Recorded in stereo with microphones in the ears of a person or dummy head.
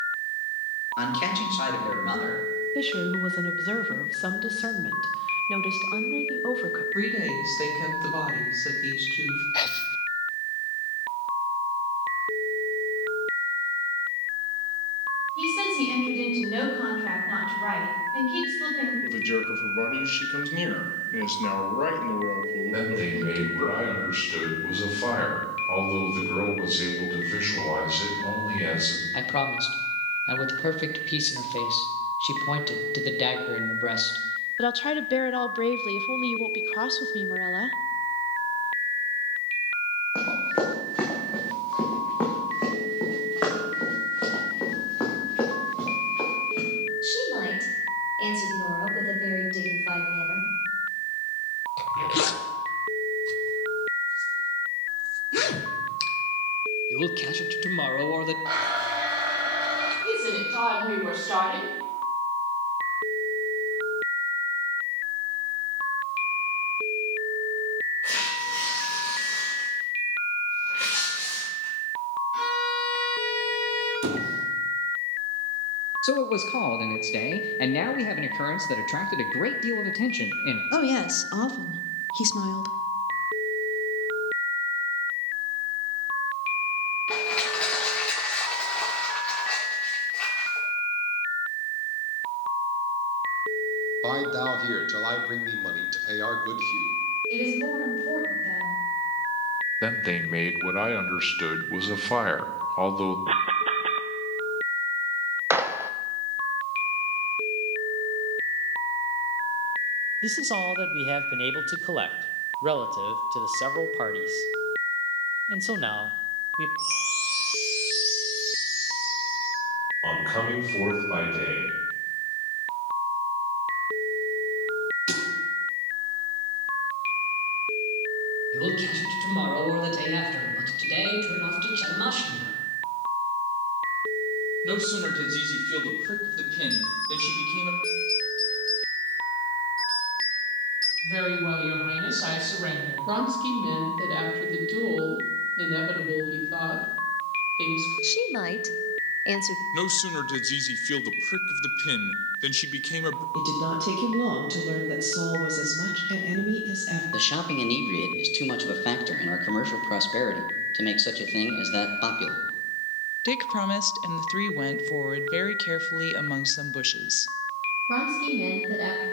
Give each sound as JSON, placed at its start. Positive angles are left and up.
{"t": 1.0, "sound": "a man speaking", "side_deg": 40, "distance_m": 3.0}
{"t": 2.8, "sound": "a woman speaking", "side_deg": 0, "distance_m": 0.9}
{"t": 6.9, "sound": "a woman speaking", "side_deg": -10, "distance_m": 3.0}
{"t": 9.5, "sound": "whispering", "side_deg": 25, "distance_m": 0.6}
{"t": 15.4, "sound": "a woman speaking", "side_deg": -5, "distance_m": 7.5}
{"t": 19.0, "sound": "a man speaking", "side_deg": 50, "distance_m": 2.0}
{"t": 22.7, "sound": "a man speaking", "side_deg": -10, "distance_m": 6.0}
{"t": 29.1, "sound": "a man speaking", "side_deg": 35, "distance_m": 1.5}
{"t": 34.6, "sound": "a woman speaking", "side_deg": 30, "distance_m": 0.5}
{"t": 40.1, "sound": "running footsteps", "side_deg": 5, "distance_m": 5.5}
{"t": 47.0, "sound": "a woman speaking", "side_deg": 25, "distance_m": 5.0}
{"t": 51.8, "sound": "a zipper", "side_deg": 55, "distance_m": 1.1}
{"t": 56.9, "sound": "a man speaking", "side_deg": 45, "distance_m": 1.1}
{"t": 58.5, "sound": "a blender", "side_deg": -25, "distance_m": 3.0}
{"t": 60.0, "sound": "a woman speaking", "side_deg": -10, "distance_m": 5.0}
{"t": 68.0, "sound": "tearing paper", "side_deg": 10, "distance_m": 7.0}
{"t": 72.3, "sound": "a violin", "side_deg": -5, "distance_m": 5.5}
{"t": 74.0, "sound": "a squeak", "side_deg": -65, "distance_m": 2.0}
{"t": 76.0, "sound": "a man speaking", "side_deg": 50, "distance_m": 0.6}
{"t": 80.7, "sound": "a woman speaking", "side_deg": 70, "distance_m": 0.8}
{"t": 87.1, "sound": "crushing", "side_deg": 5, "distance_m": 2.5}
{"t": 94.0, "sound": "a man speaking", "side_deg": -20, "distance_m": 1.4}
{"t": 97.3, "sound": "a woman speaking", "side_deg": -45, "distance_m": 7.0}
{"t": 99.8, "sound": "a man speaking", "side_deg": 0, "distance_m": 0.8}
{"t": 103.3, "sound": "an alarm", "side_deg": -35, "distance_m": 0.5}
{"t": 105.5, "sound": "a gunshot", "side_deg": -15, "distance_m": 0.7}
{"t": 110.2, "sound": "a man speaking", "side_deg": -35, "distance_m": 0.5}
{"t": 116.8, "sound": "a chime", "side_deg": -50, "distance_m": 5.5}
{"t": 120.0, "sound": "a man speaking", "side_deg": -20, "distance_m": 6.0}
{"t": 125.1, "sound": "a thud", "side_deg": -45, "distance_m": 4.5}
{"t": 128.5, "sound": "a man speaking", "side_deg": -50, "distance_m": 5.5}
{"t": 134.6, "sound": "a man speaking", "side_deg": -25, "distance_m": 3.0}
{"t": 136.7, "sound": "a bell", "side_deg": 0, "distance_m": 5.5}
{"t": 141.0, "sound": "a woman speaking", "side_deg": -10, "distance_m": 9.0}
{"t": 143.1, "sound": "a woman speaking", "side_deg": -30, "distance_m": 3.5}
{"t": 148.0, "sound": "a woman speaking", "side_deg": 60, "distance_m": 0.6}
{"t": 149.7, "sound": "a man speaking", "side_deg": 65, "distance_m": 0.5}
{"t": 153.3, "sound": "a woman speaking", "side_deg": -60, "distance_m": 1.5}
{"t": 157.1, "sound": "a man speaking", "side_deg": 35, "distance_m": 1.3}
{"t": 163.2, "sound": "a woman speaking", "side_deg": 40, "distance_m": 0.5}
{"t": 167.9, "sound": "a woman speaking", "side_deg": -65, "distance_m": 1.7}